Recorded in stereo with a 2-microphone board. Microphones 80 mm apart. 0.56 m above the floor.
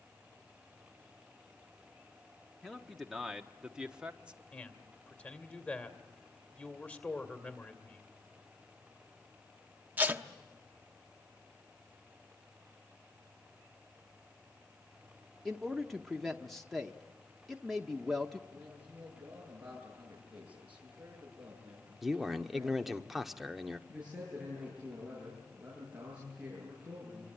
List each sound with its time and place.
2.6 s a man speaking: 5° left (ahead or behind), 1.2 m; by 4.4 s 15° right (ahead or behind), 1.5 m
4.5 s a man speaking: 20° left (ahead or behind), 2 m
10.0 s tape being pulled: 25° right (ahead or behind), 1.1 m
15.4 s a man speaking: centre (ahead or behind), 0.9 m
18.5 s a man speaking: 20° right (ahead or behind), 8.5 m
22.0 s a man speaking: 5° right (ahead or behind), 1.0 m
23.9 s a man speaking: 15° right (ahead or behind), 9 m